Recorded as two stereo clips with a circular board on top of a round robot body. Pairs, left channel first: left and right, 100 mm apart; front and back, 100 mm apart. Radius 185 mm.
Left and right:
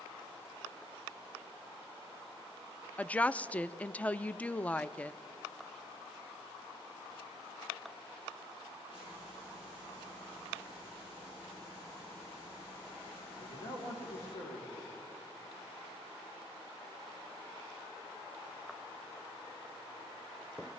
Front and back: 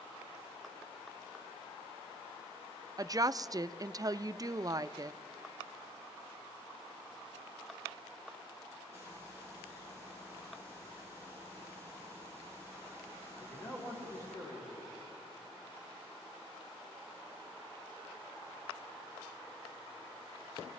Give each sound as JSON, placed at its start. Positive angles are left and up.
{"t": 3.0, "sound": "a woman speaking", "azimuth_deg": 160, "distance_m": 0.5}
{"t": 8.9, "sound": "a hiss", "azimuth_deg": 60, "distance_m": 3.5}
{"t": 13.3, "sound": "a man speaking", "azimuth_deg": 55, "distance_m": 3.0}